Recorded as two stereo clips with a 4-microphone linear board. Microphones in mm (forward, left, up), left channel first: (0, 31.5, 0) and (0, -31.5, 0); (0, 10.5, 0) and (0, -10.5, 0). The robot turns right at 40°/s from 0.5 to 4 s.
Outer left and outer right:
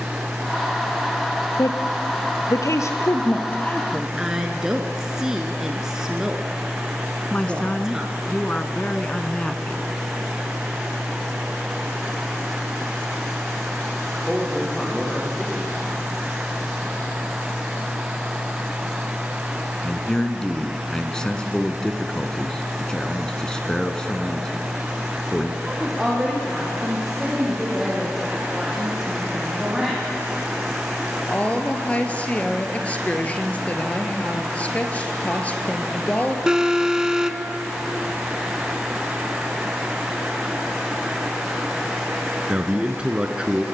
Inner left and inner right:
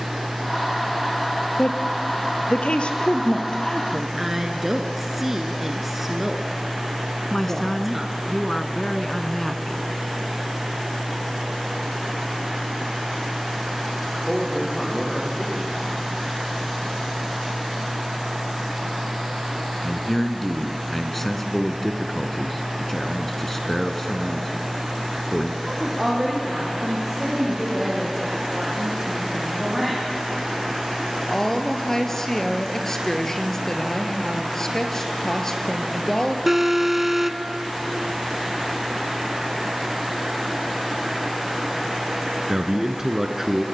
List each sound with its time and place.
1.6 s a woman speaking: 60° left (ahead or behind), 2.5 m; by 4.1 s 10° left (ahead or behind), 2.5 m
4.2 s a woman speaking: 10° right (ahead or behind), 1.6 m
7.3 s a woman speaking: 20° left (ahead or behind), 1.1 m
14.3 s a man speaking: 10° left (ahead or behind), 9 m
19.8 s a man speaking: 10° left (ahead or behind), 1.6 m
25.6 s a woman speaking: 5° right (ahead or behind), 6 m
31.3 s a woman speaking: 20° left (ahead or behind), 2.5 m
36.5 s an alarm: 10° right (ahead or behind), 1.2 m
42.5 s a man speaking: 15° right (ahead or behind), 1.4 m